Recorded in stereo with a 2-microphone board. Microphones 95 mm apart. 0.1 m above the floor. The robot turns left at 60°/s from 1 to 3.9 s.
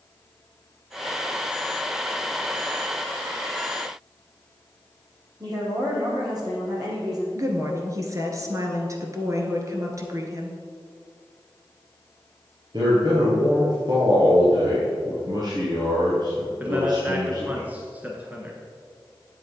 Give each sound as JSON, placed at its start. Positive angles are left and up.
{"t": 5.4, "sound": "a woman speaking", "side_deg": -45, "distance_m": 3.5}
{"t": 7.3, "sound": "a woman speaking", "side_deg": -35, "distance_m": 1.4}
{"t": 12.7, "sound": "a man speaking", "side_deg": -50, "distance_m": 2.5}
{"t": 16.6, "sound": "a man speaking", "side_deg": -20, "distance_m": 1.3}